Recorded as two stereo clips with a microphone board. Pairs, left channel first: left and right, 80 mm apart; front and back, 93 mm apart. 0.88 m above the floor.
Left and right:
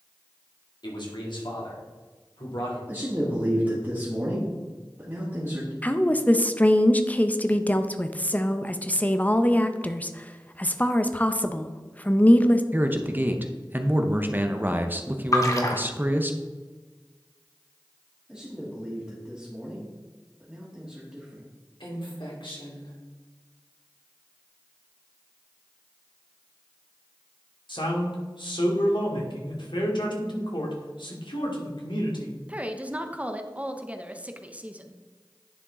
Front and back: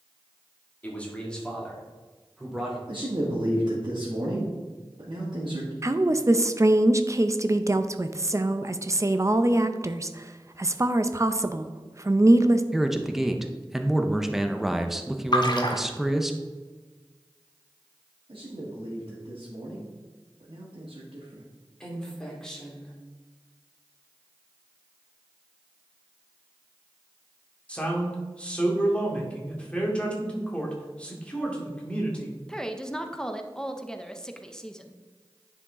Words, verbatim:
It was Rita's father who brought him. I shouldn't have believed it this morning, but now things are. How was this strange case to be dealt with so as to save all the actors, as far as possible, from needless carriage at the gate, and Mortimer's man arrives, looking rather like a spurious. I shouldn't have believed it this morning, but now things are different. Infection. Sound, sober lawmaking and fair judgment in court secure to the community. Perry does not call it altogether a sickly season.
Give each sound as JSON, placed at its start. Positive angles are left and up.
{"t": 0.8, "sound": "a man speaking", "azimuth_deg": 75, "distance_m": 2.0}
{"t": 2.9, "sound": "a man speaking", "azimuth_deg": -145, "distance_m": 2.0}
{"t": 5.8, "sound": "a woman speaking", "azimuth_deg": 150, "distance_m": 0.5}
{"t": 12.7, "sound": "a man speaking", "azimuth_deg": -95, "distance_m": 0.6}
{"t": 15.3, "sound": "a splash", "azimuth_deg": 40, "distance_m": 0.9}
{"t": 18.3, "sound": "a man speaking", "azimuth_deg": -170, "distance_m": 1.7}
{"t": 21.8, "sound": "a woman speaking", "azimuth_deg": 85, "distance_m": 2.0}
{"t": 27.7, "sound": "a man speaking", "azimuth_deg": 80, "distance_m": 1.8}
{"t": 32.5, "sound": "a woman speaking", "azimuth_deg": -65, "distance_m": 0.5}